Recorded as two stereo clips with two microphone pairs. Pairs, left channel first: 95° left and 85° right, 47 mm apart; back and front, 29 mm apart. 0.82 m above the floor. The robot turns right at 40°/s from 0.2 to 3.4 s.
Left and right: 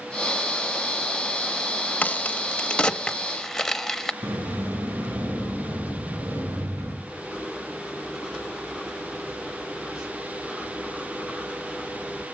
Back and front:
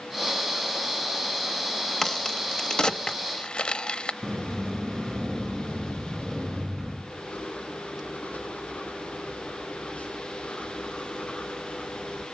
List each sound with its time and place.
2.0 s a crack: 110° left, 0.7 m; by 4.1 s 165° left, 0.7 m
4.2 s a sliding door: 85° right, 5.5 m
7.1 s writing: 165° right, 2.5 m